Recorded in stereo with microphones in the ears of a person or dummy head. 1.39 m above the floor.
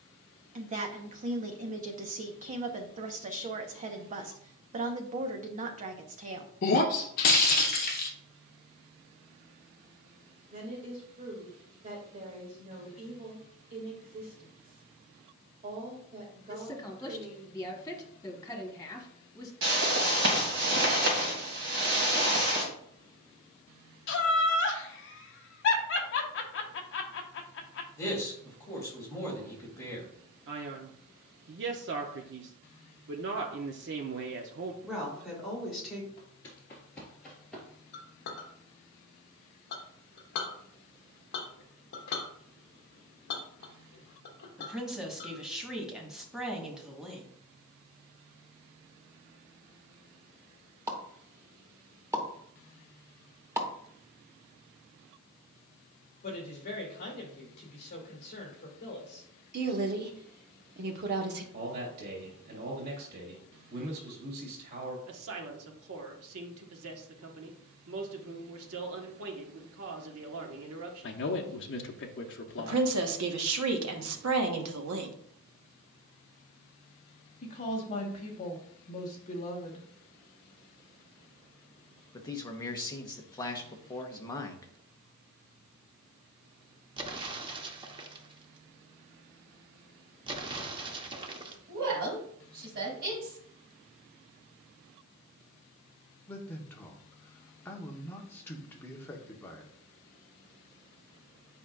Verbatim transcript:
And that uncleanly image of deceit came up and thrust ashore its head and bust, but on the border did not drag its tail. Whoops! Then it is proved that there is no evil in existence. All that God this accomplished, created. The outfit, though cut in half, was... This, of course, was more than he could bear. Ion, yes, Socrates, but not in the same way as Homer. Ralph had always taken... The princess gave a shriek and sprang into the lake. But it is very kind of you to be so concerned for Phyllis. Dear Lily, and he put out his... All that day, and all the next day, Wemyss was Lucy's tower. A silence of horror seemed to possess the company, most of whom were still unacquainted with the cause of the alarming interruption. I know it, was Mister Pickwick's reply. The princess gave a shriek and sprang into the lake. He calls my people most beloved. But these were mere scenes that flashed before his mind. Well, she said, it's... Let them talk. I will not stoop to be affected by it.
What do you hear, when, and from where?
0.6 s a woman speaking: 30° right (ahead or behind), 0.9 m
6.6 s breaking glass: 50° left (ahead or behind), 0.7 m
10.5 s a woman speaking: 35° right (ahead or behind), 2 m
16.5 s a woman speaking: 10° left (ahead or behind), 1.1 m
19.6 s a whoosh: 55° right (ahead or behind), 2 m
24.1 s laughter: 65° left (ahead or behind), 0.9 m
28.0 s a man speaking: 20° left (ahead or behind), 2.5 m
30.5 s a man speaking: 60° right (ahead or behind), 0.7 m
34.8 s a woman speaking: 5° left (ahead or behind), 3 m
36.2 s footsteps: 20° left (ahead or behind), 1.4 m; by 37.6 s 5° left (ahead or behind), 1.8 m
37.9 s a clink: 60° left (ahead or behind), 1.3 m
44.6 s a woman speaking: 5° right (ahead or behind), 1.3 m
50.9 s a pop: 15° right (ahead or behind), 1.2 m
56.2 s a woman speaking: 50° left (ahead or behind), 2.5 m
59.5 s a woman speaking: 45° right (ahead or behind), 1.1 m
61.5 s a man speaking: 60° right (ahead or behind), 2.0 m
65.1 s a man speaking: 85° right, 1.3 m
71.0 s a man speaking: 65° left (ahead or behind), 0.8 m
72.6 s a woman speaking: 85° right, 1.1 m
77.4 s a woman speaking: 45° left (ahead or behind), 1.3 m
82.1 s a man speaking: 25° left (ahead or behind), 0.9 m
87.0 s an explosion: 30° right (ahead or behind), 0.9 m
91.7 s a woman speaking: 50° right (ahead or behind), 3.5 m
96.3 s a man speaking: 15° left (ahead or behind), 1.0 m